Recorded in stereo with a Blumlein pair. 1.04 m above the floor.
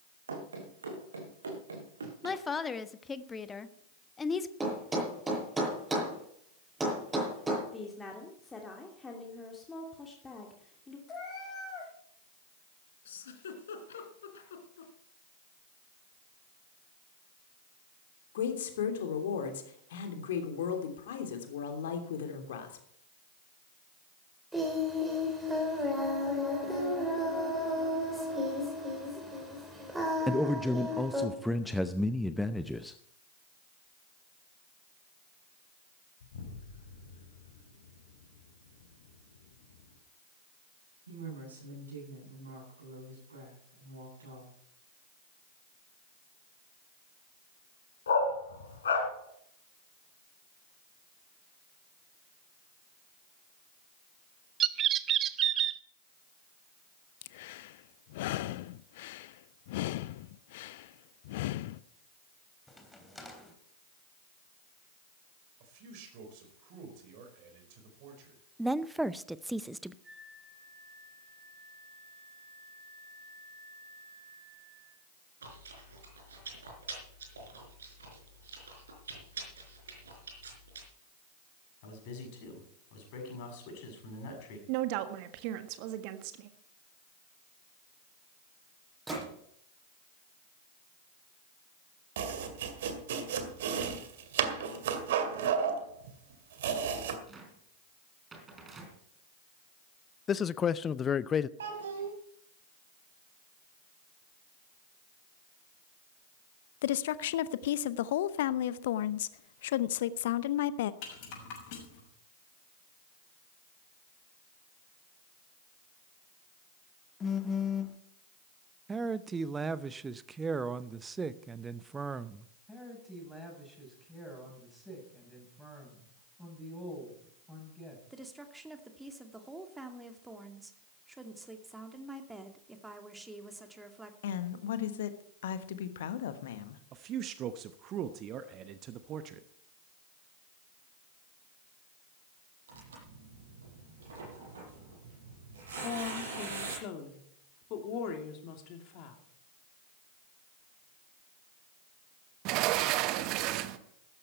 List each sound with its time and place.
0.3 s running footsteps: 70° right, 4 m
2.2 s a woman speaking: 15° left, 1.2 m
4.6 s a thud: 15° right, 9.5 m
7.7 s a woman speaking: 15° left, 2.5 m
11.1 s a cat meowing: 25° left, 5.5 m
13.1 s a giggle: 65° left, 2.5 m
18.4 s a woman speaking: 60° left, 3 m
24.5 s singing: 10° right, 5 m
30.3 s a man speaking: 5° left, 0.7 m
36.2 s an explosion: 65° left, 3 m
41.1 s a woman speaking: 70° right, 9 m
48.1 s a dog barking: 70° left, 3.5 m
54.6 s a bird: 30° right, 0.7 m
57.2 s breathing: 50° left, 0.5 m
62.7 s a crack: 5° left, 3.5 m
65.6 s a man speaking: 45° right, 5 m
68.6 s a woman speaking: 5° right, 0.6 m
70.0 s a flute: 25° right, 9 m
75.4 s chewing: 70° right, 4.5 m
81.8 s a man speaking: 45° left, 6.5 m
84.7 s a woman speaking: 45° right, 1.7 m
89.1 s a gunshot: 10° right, 9.5 m
92.2 s chopping: 55° right, 2 m
97.3 s a cupboard door: 15° right, 4.5 m
100.3 s a man speaking: 20° left, 0.5 m
101.6 s a child speaking: 65° right, 5 m
106.8 s a woman speaking: 55° left, 0.7 m
111.0 s a rattle: 45° left, 6.5 m
117.2 s a phone buzzing: 20° left, 1.0 m
118.9 s a man speaking: 15° right, 0.8 m
122.7 s a man speaking: straight ahead, 8 m
128.1 s a woman speaking: 10° right, 2.5 m
134.2 s a woman speaking: 60° left, 1.4 m
136.9 s a man speaking: 35° right, 0.8 m
142.7 s tearing paper: 65° right, 9.5 m
145.8 s a woman speaking: 40° left, 3 m
152.4 s a sliding door: 40° right, 0.8 m